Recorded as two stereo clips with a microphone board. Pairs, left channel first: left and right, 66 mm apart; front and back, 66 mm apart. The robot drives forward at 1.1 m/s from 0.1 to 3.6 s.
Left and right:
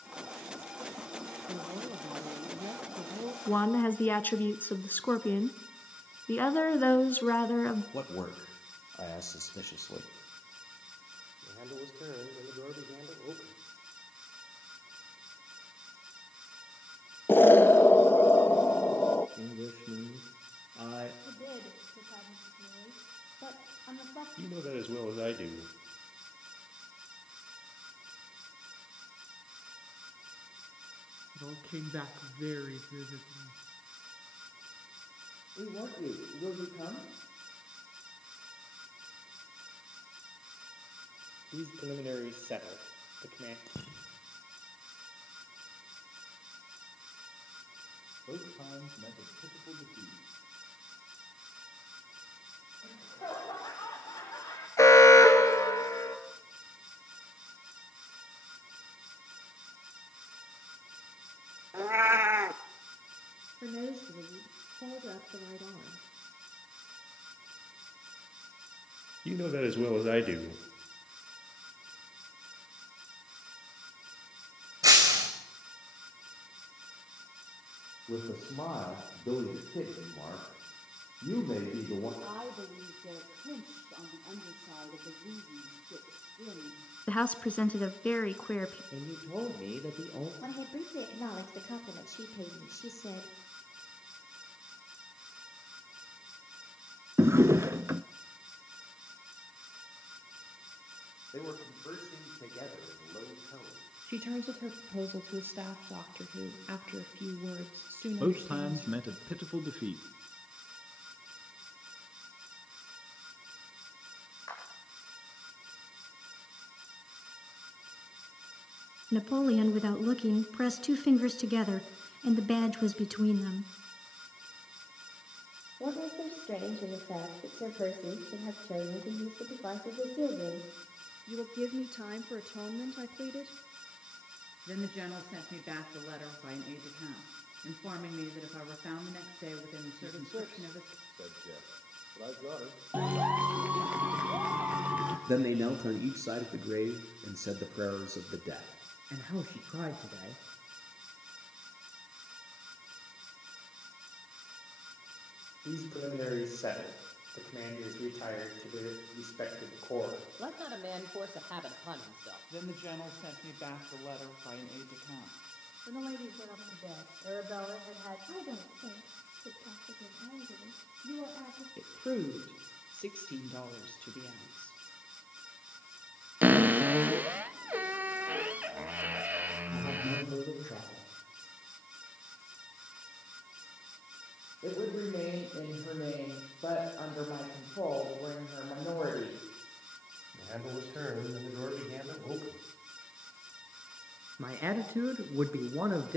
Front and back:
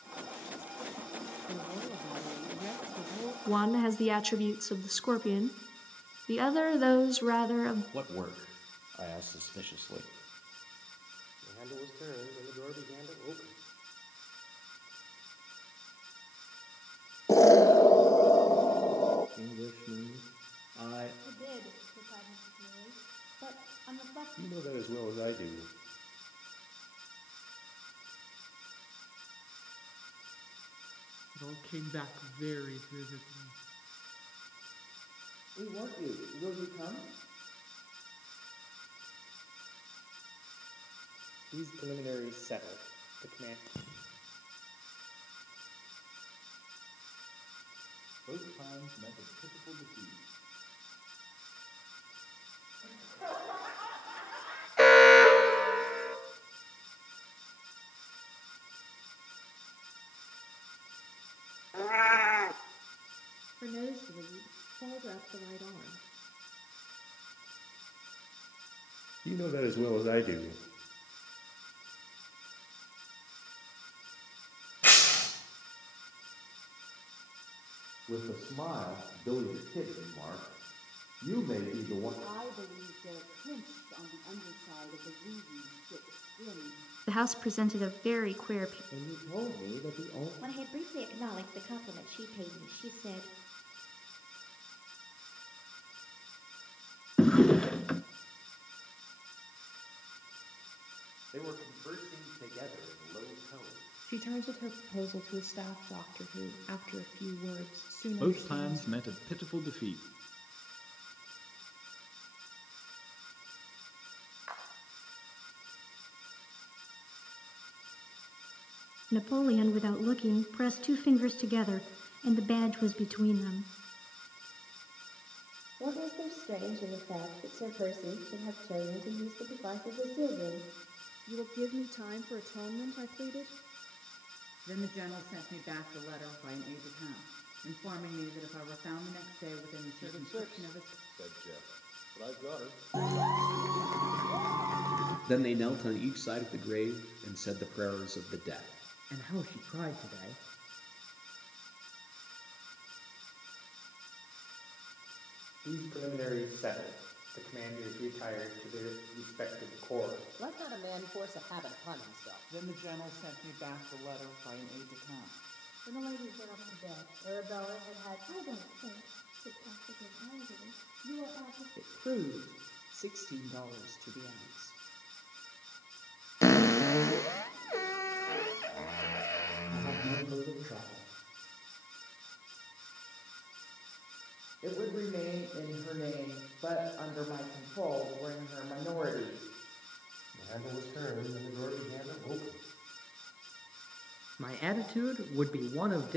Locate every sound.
1.5 s a woman speaking: 50° right, 3 m; by 3.4 s 100° right, 2.5 m
3.5 s a woman speaking: 65° left, 1.2 m; by 7.8 s 80° left, 1.1 m
7.9 s a man speaking: 120° left, 3 m
11.4 s a man speaking: 110° right, 4 m
17.3 s an explosion: 30° left, 1.1 m
19.4 s a man speaking: 135° right, 2 m
21.2 s a woman speaking: 120° left, 4.5 m
24.4 s a man speaking: 15° right, 2.5 m
31.4 s a woman speaking: 60° right, 1.3 m
35.6 s a man speaking: 85° left, 4.5 m
41.5 s a man speaking: 145° right, 2.5 m
43.7 s a bicycle bell: 50° left, 3.5 m
48.3 s a man speaking: 110° left, 5.5 m
52.8 s laughter: 110° left, 8.5 m
54.8 s an alarm: 85° left, 2 m
61.7 s a cat meowing: 45° right, 0.9 m
63.6 s a woman speaking: 110° right, 1.9 m
69.2 s a man speaking: 15° right, 2.5 m
74.8 s breaking glass: 60° right, 3.5 m
78.1 s a man speaking: 75° left, 5.5 m
82.2 s a woman speaking: 140° right, 3.5 m
87.1 s a woman speaking: 115° left, 1.2 m
88.9 s a man speaking: straight ahead, 3 m
90.4 s a woman speaking: 115° left, 3.5 m
97.2 s a drawer: 75° right, 0.5 m
101.3 s a man speaking: 115° left, 7.5 m
104.1 s a woman speaking: 40° right, 2.5 m
108.2 s a man speaking: 60° right, 1.3 m
114.5 s a clap: 110° left, 7.5 m
119.1 s a woman speaking: 5° left, 1.1 m
125.8 s a woman speaking: 155° left, 5.5 m
131.3 s a woman speaking: 165° right, 1.8 m
134.7 s a woman speaking: 155° right, 2 m
140.0 s a man speaking: 105° right, 3.5 m
142.9 s a clap: 155° right, 3 m
145.3 s a man speaking: 85° right, 2 m
149.1 s a man speaking: 130° right, 1.7 m
155.7 s a man speaking: 60° left, 7.5 m
160.4 s a man speaking: 155° right, 3.5 m
162.5 s a woman speaking: 145° left, 3 m
165.9 s a woman speaking: 155° right, 5.5 m
168.3 s a woman speaking: 160° right, 3.5 m
171.8 s a woman speaking: 160° left, 3.5 m
176.4 s a cupboard door: 30° right, 0.7 m
179.7 s a man speaking: 100° left, 8 m
184.6 s a woman speaking: 70° left, 6.5 m
190.3 s a man speaking: 15° right, 8 m
194.4 s a man speaking: 115° right, 2.0 m